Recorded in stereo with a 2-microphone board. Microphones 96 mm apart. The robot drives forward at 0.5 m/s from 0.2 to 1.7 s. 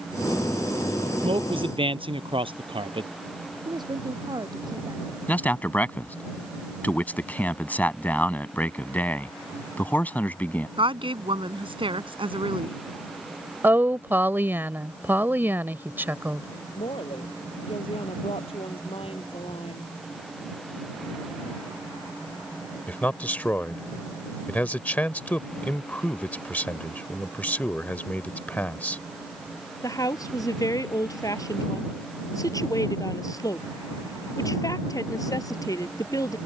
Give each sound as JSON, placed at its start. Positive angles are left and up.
{"t": 1.2, "sound": "a man speaking", "side_deg": -65}
{"t": 3.6, "sound": "a woman speaking", "side_deg": -45}
{"t": 5.3, "sound": "a man speaking", "side_deg": 15}
{"t": 10.8, "sound": "a woman speaking", "side_deg": -65}
{"t": 13.6, "sound": "a woman speaking", "side_deg": -20}
{"t": 16.7, "sound": "a woman speaking", "side_deg": 80}
{"t": 22.9, "sound": "a man speaking", "side_deg": 15}
{"t": 29.8, "sound": "a woman speaking", "side_deg": 35}